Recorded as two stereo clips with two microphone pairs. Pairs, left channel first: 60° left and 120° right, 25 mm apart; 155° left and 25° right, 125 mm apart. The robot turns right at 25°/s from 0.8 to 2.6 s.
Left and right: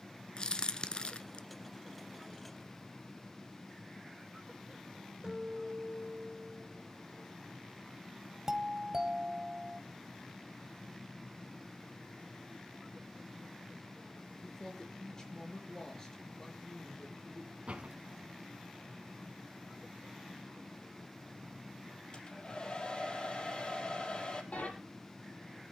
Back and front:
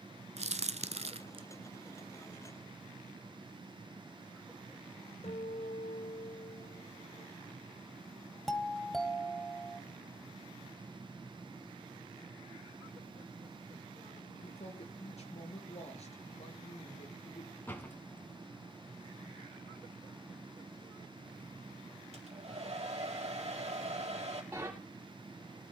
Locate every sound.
0.4 s a crack: straight ahead, 0.8 m; by 1.4 s 20° left, 0.8 m
5.2 s a guitar: 175° right, 7 m
8.5 s a doorbell: 125° right, 1.4 m
14.3 s a woman speaking: 125° left, 3.5 m
17.7 s a door slam: 135° right, 2.0 m
22.1 s a hair dryer: 10° left, 4 m
24.5 s a bell: 50° left, 6.5 m